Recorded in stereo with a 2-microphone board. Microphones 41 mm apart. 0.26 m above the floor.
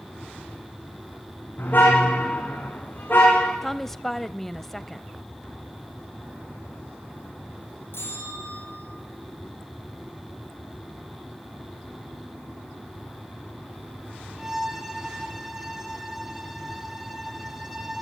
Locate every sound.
1.6 s a car horn: 50° left (ahead or behind), 8.5 m
3.6 s a woman speaking: 5° left (ahead or behind), 0.9 m
7.9 s a bell: 65° left (ahead or behind), 6.5 m
14.4 s a violin: 10° right (ahead or behind), 2.5 m